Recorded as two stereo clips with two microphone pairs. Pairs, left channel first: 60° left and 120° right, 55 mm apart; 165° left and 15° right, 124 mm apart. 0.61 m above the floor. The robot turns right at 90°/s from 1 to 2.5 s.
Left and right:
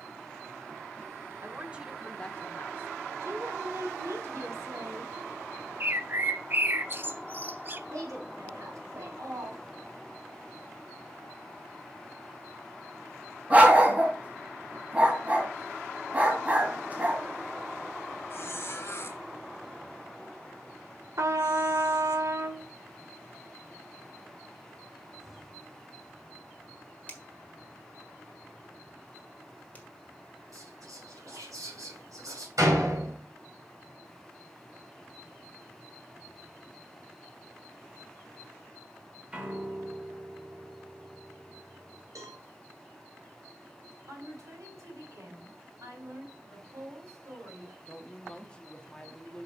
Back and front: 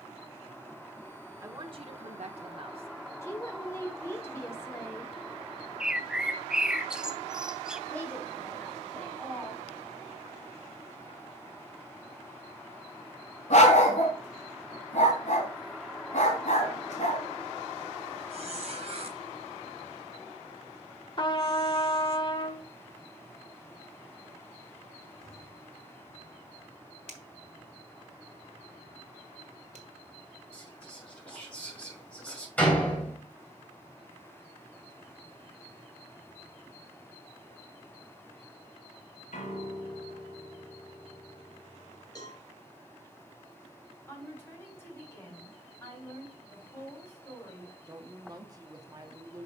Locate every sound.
1.4 s a woman speaking: 80° right, 1.2 m; by 2.9 s 20° left, 1.2 m
3.2 s a woman speaking: 125° right, 1.6 m
5.8 s a bird: 95° right, 0.5 m
7.9 s a woman speaking: 115° right, 4.5 m
13.5 s a dog barking: straight behind, 1.9 m
18.3 s a squeak: 20° left, 1.5 m
21.2 s a trumpet: 145° right, 0.9 m
25.2 s an explosion: 35° right, 1.4 m
27.1 s a finger snap: straight ahead, 1.5 m
30.5 s whispering: 110° right, 5 m
32.6 s a door slam: 115° right, 3 m
39.3 s a piano: 175° left, 2.5 m
42.1 s a cowbell: 135° right, 3.5 m
44.1 s a woman speaking: 120° right, 4 m
47.8 s a woman speaking: 5° left, 1.0 m